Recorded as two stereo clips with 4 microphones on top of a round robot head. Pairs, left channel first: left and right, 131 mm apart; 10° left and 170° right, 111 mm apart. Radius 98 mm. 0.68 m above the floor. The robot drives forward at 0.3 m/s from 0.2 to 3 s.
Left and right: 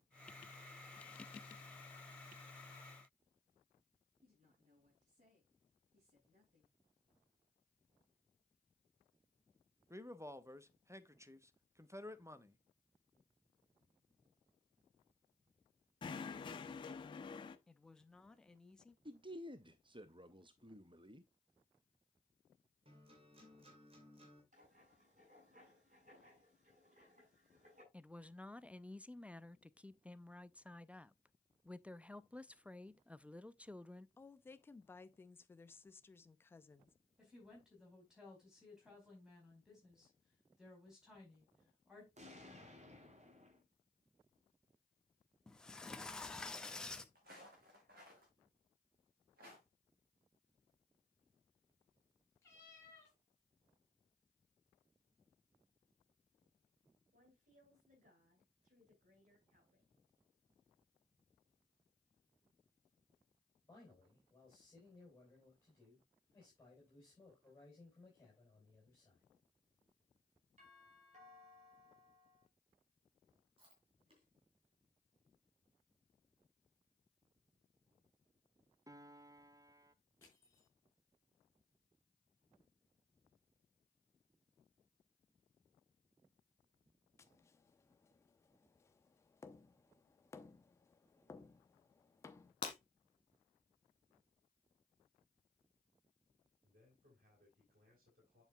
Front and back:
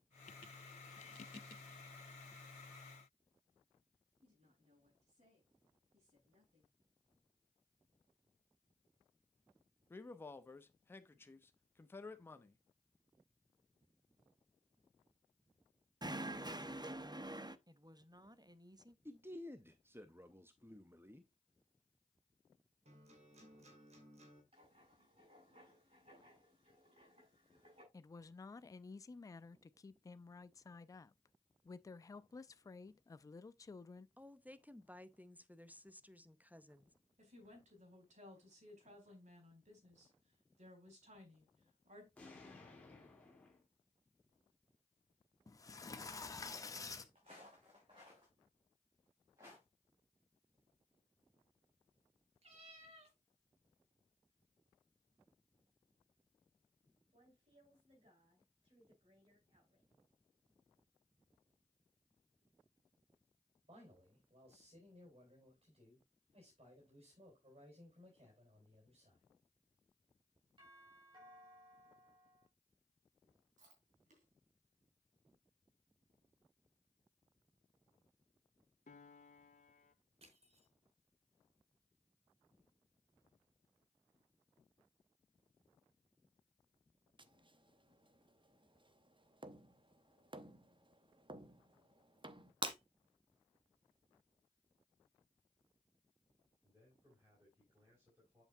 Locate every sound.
4.2 s a woman speaking: 130° right, 6 m
9.9 s a man speaking: 40° right, 0.9 m
16.0 s knocking: 140° left, 0.7 m
17.7 s a woman speaking: 170° left, 0.8 m
19.1 s a man speaking: 110° right, 0.6 m
22.9 s a guitar: 140° right, 2.5 m
24.5 s writing: 125° right, 6.5 m
27.9 s a woman speaking: 15° right, 0.6 m
34.2 s a woman speaking: 135° left, 0.7 m
37.2 s a woman speaking: 175° right, 4.5 m
42.2 s an explosion: 70° right, 2 m
45.5 s a sliding door: 10° left, 1.3 m
47.1 s footsteps: 115° right, 3 m; by 49.6 s 100° right, 4.5 m
52.4 s a cat meowing: 165° left, 3 m
57.1 s a woman speaking: 125° right, 4.5 m
63.7 s a man speaking: 165° left, 4.5 m
70.6 s a doorbell: 120° right, 3.5 m
73.6 s chewing: 145° right, 3 m
78.9 s a piano: 25° right, 0.6 m
80.2 s crushing: 165° left, 4.5 m
87.2 s tapping: 155° left, 0.9 m
92.6 s breaking glass: 150° left, 1.3 m
96.6 s a man speaking: 100° right, 4.5 m